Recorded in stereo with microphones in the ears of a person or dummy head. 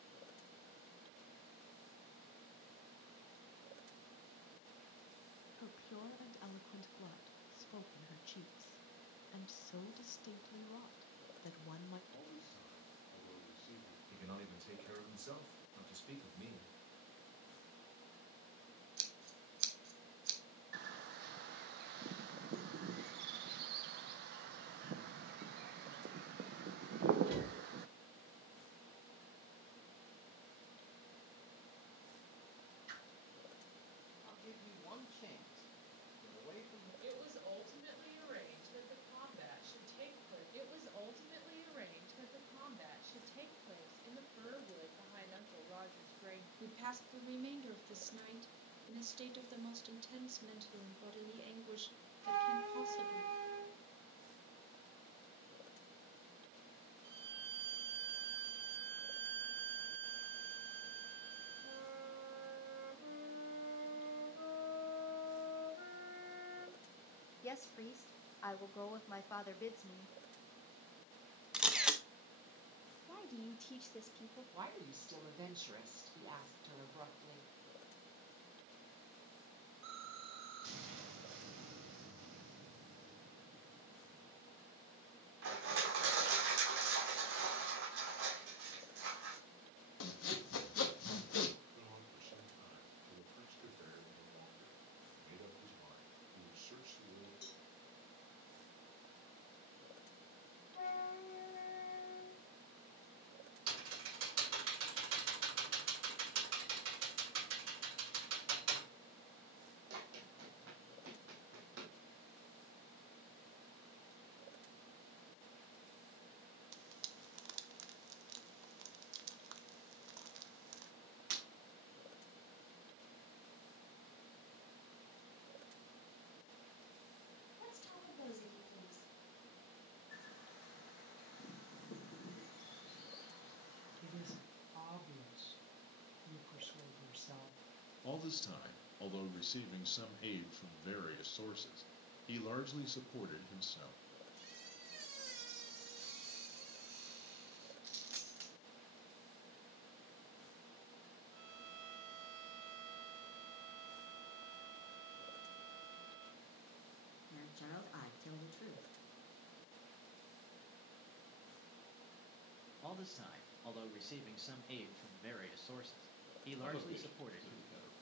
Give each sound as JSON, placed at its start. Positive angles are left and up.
{"t": 5.6, "sound": "a woman speaking", "side_deg": 65, "distance_m": 0.6}
{"t": 12.1, "sound": "a man speaking", "side_deg": 60, "distance_m": 2.5}
{"t": 14.1, "sound": "a man speaking", "side_deg": -60, "distance_m": 2.5}
{"t": 19.0, "sound": "scissors", "side_deg": -65, "distance_m": 1.0}
{"t": 20.7, "sound": "a bird", "side_deg": -55, "distance_m": 0.5}
{"t": 27.3, "sound": "a cupboard door", "side_deg": -60, "distance_m": 4.0}
{"t": 32.9, "sound": "a whoosh", "side_deg": -50, "distance_m": 3.5}
{"t": 34.2, "sound": "a man speaking", "side_deg": 20, "distance_m": 1.7}
{"t": 37.0, "sound": "a woman speaking", "side_deg": -70, "distance_m": 5.5}
{"t": 40.5, "sound": "a woman speaking", "side_deg": -15, "distance_m": 1.0}
{"t": 46.6, "sound": "a woman speaking", "side_deg": -35, "distance_m": 1.5}
{"t": 52.2, "sound": "a flute", "side_deg": -85, "distance_m": 4.5}
{"t": 57.0, "sound": "a violin", "side_deg": -60, "distance_m": 0.8}
{"t": 61.6, "sound": "a flute", "side_deg": -85, "distance_m": 4.5}
{"t": 67.4, "sound": "a woman speaking", "side_deg": 15, "distance_m": 0.6}
{"t": 71.5, "sound": "a camera shutter", "side_deg": -5, "distance_m": 0.6}
{"t": 73.1, "sound": "a woman speaking", "side_deg": 5, "distance_m": 0.8}
{"t": 74.5, "sound": "a woman speaking", "side_deg": -20, "distance_m": 1.3}
{"t": 79.8, "sound": "an explosion", "side_deg": -60, "distance_m": 2.0}
{"t": 85.4, "sound": "crushing", "side_deg": -75, "distance_m": 3.5}
{"t": 90.0, "sound": "sawing", "side_deg": 75, "distance_m": 1.3}
{"t": 91.7, "sound": "a man speaking", "side_deg": -80, "distance_m": 3.5}
{"t": 97.4, "sound": "a cowbell", "side_deg": 55, "distance_m": 1.5}
{"t": 100.8, "sound": "a flute", "side_deg": 45, "distance_m": 0.7}
{"t": 103.7, "sound": "typing on a keyboard", "side_deg": -80, "distance_m": 5.5}
{"t": 109.9, "sound": "running footsteps", "side_deg": -55, "distance_m": 3.5}
{"t": 116.7, "sound": "frying", "side_deg": -65, "distance_m": 0.7}
{"t": 121.3, "sound": "breaking glass", "side_deg": -65, "distance_m": 4.5}
{"t": 127.6, "sound": "a woman speaking", "side_deg": 80, "distance_m": 2.5}
{"t": 130.1, "sound": "a bird", "side_deg": 70, "distance_m": 2.0}
{"t": 134.0, "sound": "a woman speaking", "side_deg": -30, "distance_m": 1.4}
{"t": 138.0, "sound": "a man speaking", "side_deg": 25, "distance_m": 1.1}
{"t": 144.3, "sound": "a squeak", "side_deg": -75, "distance_m": 3.5}
{"t": 147.8, "sound": "a dropped coin", "side_deg": -10, "distance_m": 1.2}
{"t": 151.3, "sound": "a violin", "side_deg": -70, "distance_m": 0.8}
{"t": 157.3, "sound": "a woman speaking", "side_deg": 65, "distance_m": 1.4}
{"t": 162.8, "sound": "a man speaking", "side_deg": 0, "distance_m": 1.1}
{"t": 166.6, "sound": "a man speaking", "side_deg": 35, "distance_m": 1.5}